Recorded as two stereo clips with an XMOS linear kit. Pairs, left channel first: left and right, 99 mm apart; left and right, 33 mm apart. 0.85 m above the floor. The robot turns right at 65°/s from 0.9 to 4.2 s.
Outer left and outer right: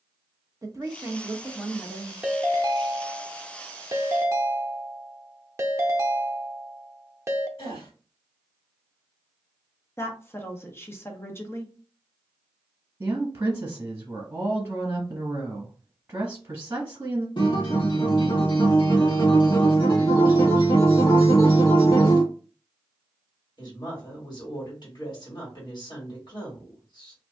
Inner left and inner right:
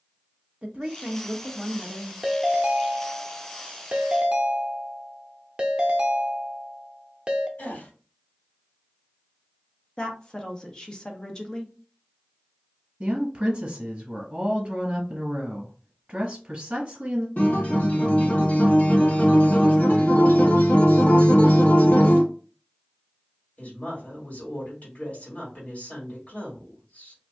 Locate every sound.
0.6 s a woman speaking: 50° right, 0.7 m; by 2.1 s 30° left, 0.7 m
2.2 s a ringtone: 165° right, 0.5 m; by 7.5 s 40° right, 0.5 m
7.6 s a gasp: 60° left (ahead or behind), 1.7 m
10.0 s a woman speaking: 25° left (ahead or behind), 0.7 m
13.0 s a woman speaking: 25° right (ahead or behind), 1.0 m
17.4 s a guitar: 55° left (ahead or behind), 1.3 m
23.6 s a woman speaking: 50° left (ahead or behind), 1.8 m